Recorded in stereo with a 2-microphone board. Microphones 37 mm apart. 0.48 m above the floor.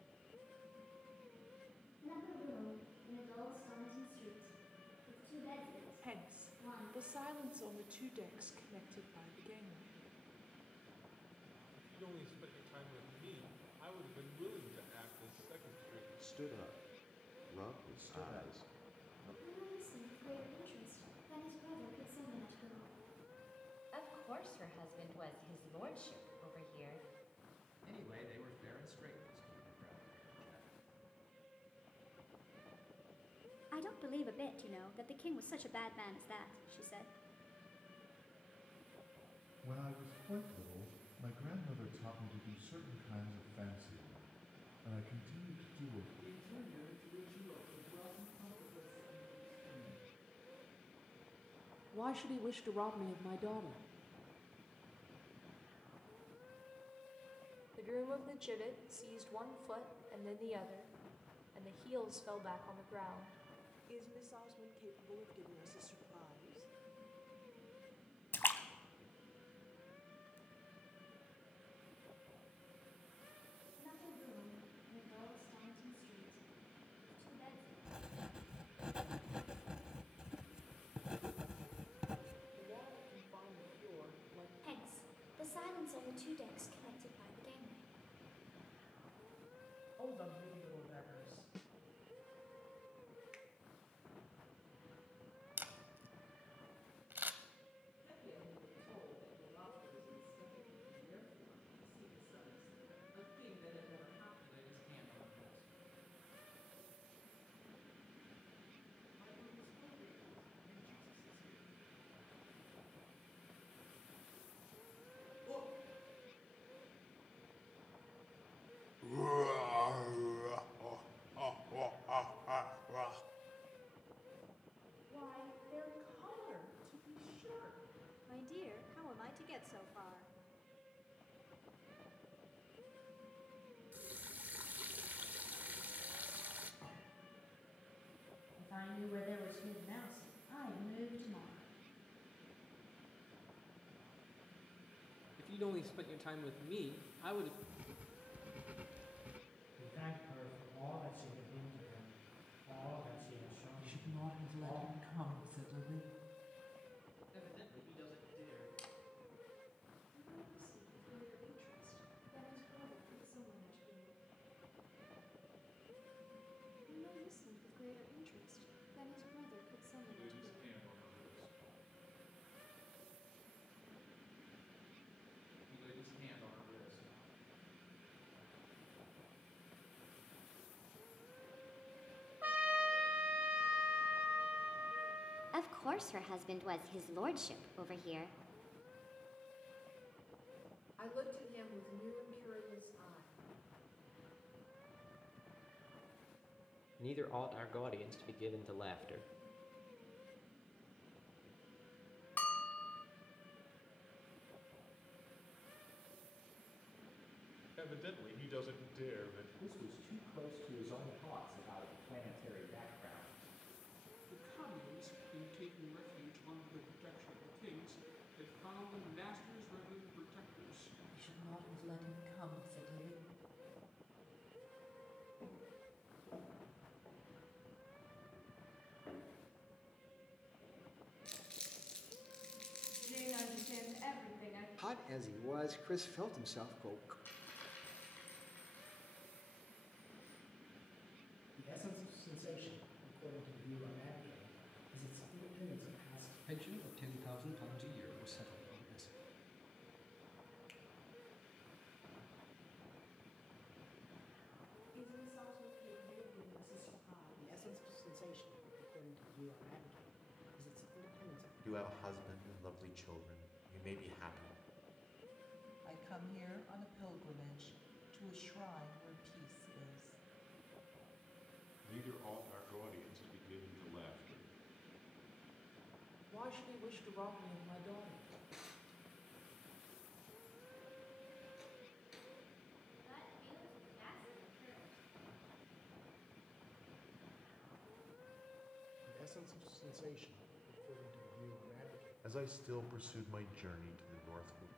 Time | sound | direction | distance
2.0 | a woman speaking | 80° left | 8.5 m
6.0 | a woman speaking | 40° right (ahead or behind) | 1.4 m
11.8 | a man speaking | 35° right (ahead or behind) | 1.8 m
16.1 | a man speaking | 15° left (ahead or behind) | 1.0 m
17.9 | a man speaking | 70° right (ahead or behind) | 2 m
19.4 | a woman speaking | 70° left (ahead or behind) | 6.5 m
23.9 | a woman speaking | 35° left (ahead or behind) | 2.5 m
27.9 | a man speaking | 15° right (ahead or behind) | 3.5 m
33.7 | a woman speaking | 40° left (ahead or behind) | 0.9 m
39.6 | a man speaking | 45° right (ahead or behind) | 2 m
46.2 | a man speaking | 30° left (ahead or behind) | 5 m
51.9 | a woman speaking | 5° left (ahead or behind) | 0.7 m
57.8 | a woman speaking | 20° right (ahead or behind) | 1.2 m
63.9 | a woman speaking | 15° right (ahead or behind) | 1.1 m
68.3 | a splash | 85° left | 0.9 m
73.8 | a woman speaking | 55° left (ahead or behind) | 4 m
77.8 | writing | 25° right (ahead or behind) | 0.5 m
82.6 | a woman speaking | 55° right (ahead or behind) | 2 m
84.6 | a woman speaking | 15° left (ahead or behind) | 2 m
90.0 | a woman speaking | 50° left (ahead or behind) | 3 m
91.5 | a snare drum | 5° left (ahead or behind) | 0.5 m
93.3 | a finger snap | 25° right (ahead or behind) | 1.1 m
95.6 | a camera shutter | 70° right (ahead or behind) | 0.8 m
98.0 | a woman speaking | 80° left | 6 m
104.4 | a man speaking | 55° left (ahead or behind) | 4 m
109.2 | a man speaking | 55° left (ahead or behind) | 4.5 m
115.5 | a shout | 45° left (ahead or behind) | 7.5 m
119.0 | laughter | 5° right (ahead or behind) | 0.7 m
125.1 | a woman speaking | 20° right (ahead or behind) | 2.5 m
128.3 | a woman speaking | 5° left (ahead or behind) | 1.3 m
133.9 | a running tap | 60° right (ahead or behind) | 0.9 m
136.8 | a thud | 60° left (ahead or behind) | 6 m
138.6 | a woman speaking | 70° left (ahead or behind) | 2.5 m
145.4 | a man speaking | 15° left (ahead or behind) | 1.0 m
147.6 | writing | 45° right (ahead or behind) | 0.7 m
149.8 | a man speaking | 75° left (ahead or behind) | 9 m
153.8 | a woman speaking | 40° right (ahead or behind) | 3.5 m
157.3 | a man speaking | 40° left (ahead or behind) | 5 m
158.8 | a camera shutter | 30° left (ahead or behind) | 1.0 m
160.1 | a woman speaking | 45° left (ahead or behind) | 7 m
166.9 | a woman speaking | 15° left (ahead or behind) | 1.3 m
170.1 | a man speaking | 10° left (ahead or behind) | 6 m
175.7 | a man speaking | 55° left (ahead or behind) | 8.5 m
182.4 | a trumpet | 55° right (ahead or behind) | 3.5 m
185.5 | a woman speaking | 15° right (ahead or behind) | 0.9 m
191.0 | a woman speaking | 45° left (ahead or behind) | 2.5 m
197.0 | a man speaking | 25° left (ahead or behind) | 1.0 m
202.4 | a bell | 50° left (ahead or behind) | 0.5 m
207.8 | a man speaking | 20° left (ahead or behind) | 2 m
209.6 | a man speaking | 30° left (ahead or behind) | 3 m
214.3 | a man speaking | 20° left (ahead or behind) | 5 m
221.1 | a woman speaking | 25° left (ahead or behind) | 3 m
225.4 | footsteps | 65° left (ahead or behind) | 4.5 m
231.2 | crumpling | 25° left (ahead or behind) | 2 m
233.0 | a woman speaking | 75° left (ahead or behind) | 4 m
234.8 | a man speaking | 10° right (ahead or behind) | 1.2 m
237.2 | a dropped coin | 80° left | 3.5 m
241.6 | a man speaking | 65° left (ahead or behind) | 5.5 m
246.5 | a man speaking | 10° left (ahead or behind) | 2.5 m
250.7 | a finger snap | 5° right (ahead or behind) | 1.7 m
254.9 | a woman speaking | 80° left | 4.5 m
257.4 | a man speaking | 30° left (ahead or behind) | 1.8 m
261.6 | a man speaking | 10° left (ahead or behind) | 1.7 m
265.9 | a woman speaking | 15° left (ahead or behind) | 2 m
271.8 | a man speaking | 10° left (ahead or behind) | 3 m
276.3 | a woman speaking | 25° left (ahead or behind) | 2.5 m
278.3 | a drawer | 10° right (ahead or behind) | 2.5 m
283.1 | a woman speaking | 45° left (ahead or behind) | 5 m
289.1 | a man speaking | 20° right (ahead or behind) | 1.9 m
292.2 | a man speaking | 40° right (ahead or behind) | 1.3 m